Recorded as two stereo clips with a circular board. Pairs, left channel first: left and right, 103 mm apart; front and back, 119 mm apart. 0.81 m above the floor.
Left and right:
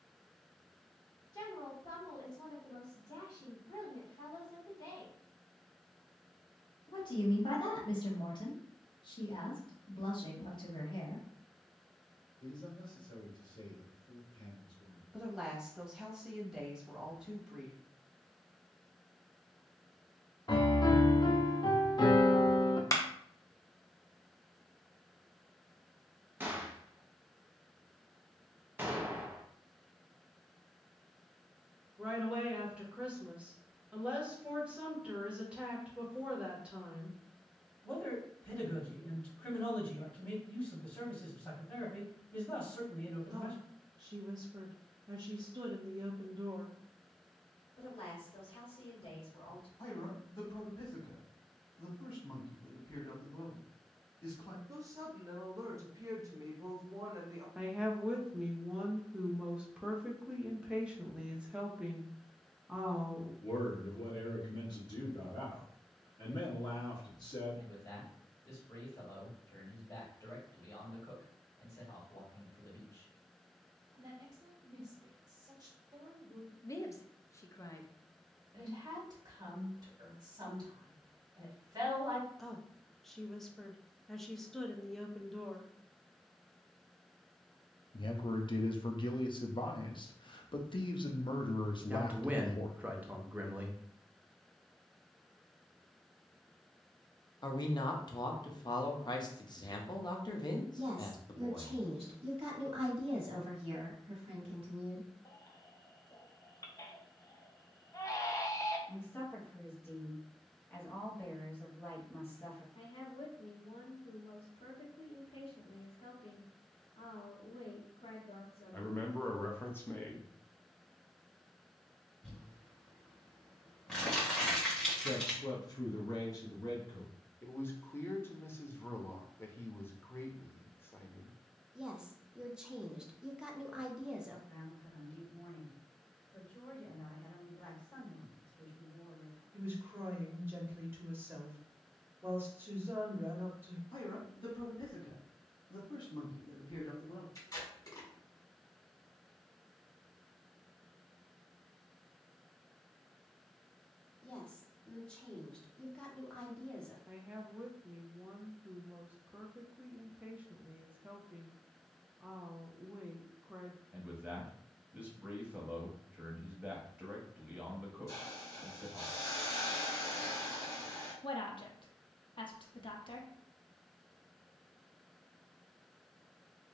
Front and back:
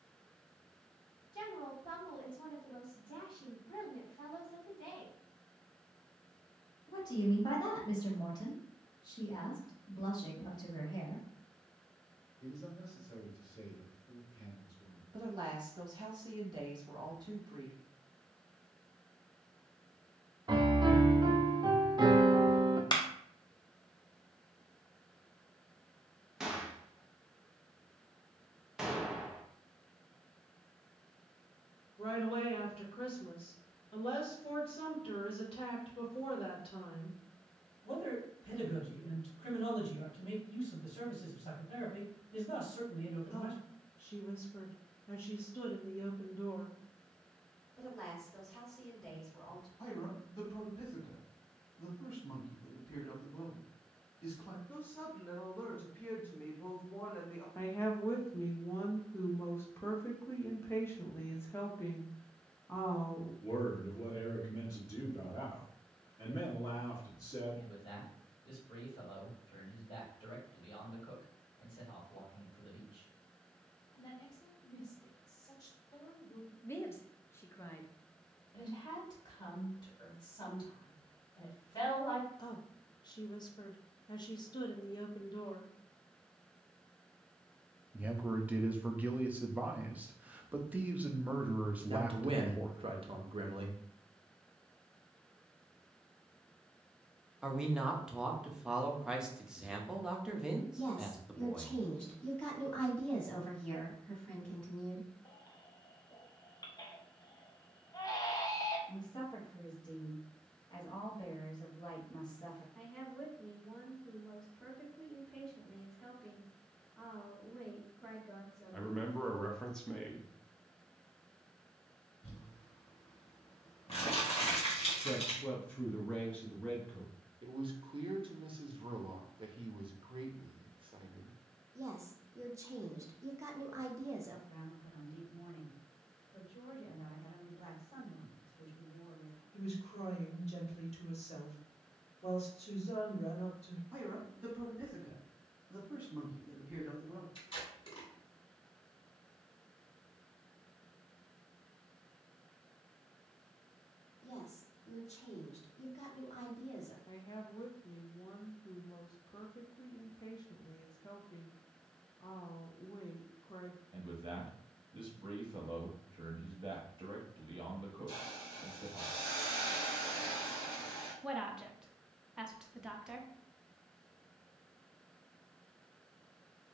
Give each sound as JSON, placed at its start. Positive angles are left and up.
{"t": 1.3, "sound": "a woman speaking", "azimuth_deg": 45, "distance_m": 2.0}
{"t": 6.9, "sound": "a woman speaking", "azimuth_deg": 55, "distance_m": 1.2}
{"t": 12.4, "sound": "a man speaking", "azimuth_deg": 55, "distance_m": 1.8}
{"t": 15.1, "sound": "a woman speaking", "azimuth_deg": -165, "distance_m": 1.2}
{"t": 20.5, "sound": "a piano", "azimuth_deg": 130, "distance_m": 0.5}
{"t": 22.9, "sound": "a clap", "azimuth_deg": 40, "distance_m": 0.7}
{"t": 26.4, "sound": "a gunshot", "azimuth_deg": -105, "distance_m": 0.9}
{"t": 32.0, "sound": "a woman speaking", "azimuth_deg": -15, "distance_m": 1.5}
{"t": 37.8, "sound": "a man speaking", "azimuth_deg": 20, "distance_m": 1.7}
{"t": 43.3, "sound": "a woman speaking", "azimuth_deg": -60, "distance_m": 0.6}
{"t": 47.8, "sound": "a woman speaking", "azimuth_deg": 85, "distance_m": 1.8}
{"t": 49.8, "sound": "a man speaking", "azimuth_deg": 45, "distance_m": 2.0}
{"t": 54.7, "sound": "a woman speaking", "azimuth_deg": -65, "distance_m": 1.1}
{"t": 57.5, "sound": "a woman speaking", "azimuth_deg": -25, "distance_m": 0.8}
{"t": 63.4, "sound": "a man speaking", "azimuth_deg": 50, "distance_m": 1.7}
{"t": 67.6, "sound": "a man speaking", "azimuth_deg": 35, "distance_m": 2.0}
{"t": 73.9, "sound": "a woman speaking", "azimuth_deg": -50, "distance_m": 1.7}
{"t": 76.6, "sound": "a woman speaking", "azimuth_deg": 55, "distance_m": 0.6}
{"t": 78.5, "sound": "a woman speaking", "azimuth_deg": -45, "distance_m": 1.8}
{"t": 82.4, "sound": "a woman speaking", "azimuth_deg": 5, "distance_m": 0.6}
{"t": 87.9, "sound": "a man speaking", "azimuth_deg": 105, "distance_m": 0.6}
{"t": 91.8, "sound": "a man speaking", "azimuth_deg": -160, "distance_m": 0.7}
{"t": 97.4, "sound": "a man speaking", "azimuth_deg": 100, "distance_m": 0.7}
{"t": 100.8, "sound": "a woman speaking", "azimuth_deg": -75, "distance_m": 1.4}
{"t": 105.2, "sound": "a baby crying", "azimuth_deg": 45, "distance_m": 0.6}
{"t": 108.9, "sound": "a woman speaking", "azimuth_deg": 30, "distance_m": 1.3}
{"t": 112.8, "sound": "a woman speaking", "azimuth_deg": 85, "distance_m": 1.5}
{"t": 118.7, "sound": "a man speaking", "azimuth_deg": 80, "distance_m": 0.6}
{"t": 122.2, "sound": "crumpling", "azimuth_deg": 10, "distance_m": 1.2}
{"t": 125.0, "sound": "a man speaking", "azimuth_deg": 75, "distance_m": 0.8}
{"t": 127.4, "sound": "a man speaking", "azimuth_deg": 150, "distance_m": 0.7}
{"t": 131.8, "sound": "a woman speaking", "azimuth_deg": -160, "distance_m": 0.7}
{"t": 134.5, "sound": "a woman speaking", "azimuth_deg": 15, "distance_m": 1.7}
{"t": 139.5, "sound": "a woman speaking", "azimuth_deg": -20, "distance_m": 1.3}
{"t": 143.9, "sound": "a man speaking", "azimuth_deg": 110, "distance_m": 1.5}
{"t": 147.3, "sound": "tape being pulled", "azimuth_deg": 40, "distance_m": 1.9}
{"t": 154.2, "sound": "a woman speaking", "azimuth_deg": 10, "distance_m": 1.3}
{"t": 157.1, "sound": "a woman speaking", "azimuth_deg": -25, "distance_m": 0.8}
{"t": 163.9, "sound": "a man speaking", "azimuth_deg": -155, "distance_m": 1.1}
{"t": 168.1, "sound": "a hiss", "azimuth_deg": 35, "distance_m": 1.6}
{"t": 171.2, "sound": "a woman speaking", "azimuth_deg": 100, "distance_m": 0.7}